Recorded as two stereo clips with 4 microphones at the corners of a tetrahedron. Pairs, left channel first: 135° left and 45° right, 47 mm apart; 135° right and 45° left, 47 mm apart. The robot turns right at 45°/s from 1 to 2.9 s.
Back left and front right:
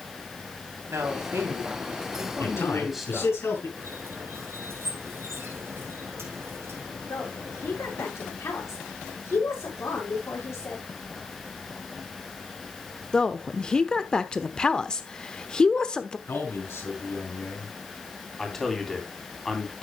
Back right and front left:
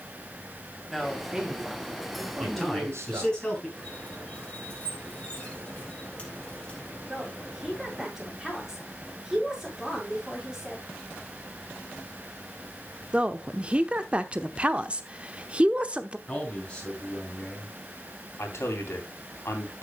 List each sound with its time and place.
0.9 s a man speaking: 45° right, 3 m; by 3.4 s 40° left, 3 m
2.4 s a man speaking: 130° left, 6.5 m; by 3.7 s 150° left, 6.5 m
3.8 s a squeak: 70° right, 4 m
7.1 s a woman speaking: 130° left, 7.5 m
13.1 s a woman speaking: 80° left, 0.9 m
16.3 s a man speaking: 155° left, 5 m
18.4 s a man speaking: 145° right, 3 m